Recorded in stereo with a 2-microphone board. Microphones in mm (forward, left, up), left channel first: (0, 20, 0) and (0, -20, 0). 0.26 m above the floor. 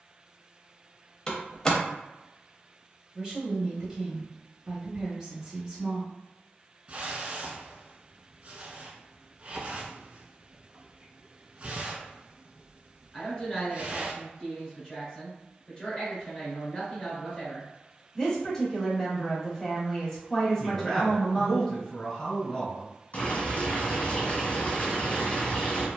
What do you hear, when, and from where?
1.3 s a door slam: 15° left (ahead or behind), 0.6 m
3.1 s a woman speaking: 20° right (ahead or behind), 1.1 m
6.9 s a whoosh: 35° right (ahead or behind), 0.7 m
13.1 s a woman speaking: 20° left (ahead or behind), 1.6 m
18.1 s a woman speaking: 10° left (ahead or behind), 1.2 m
20.6 s a man speaking: 5° left (ahead or behind), 1.6 m
23.1 s boiling: 40° left (ahead or behind), 1.7 m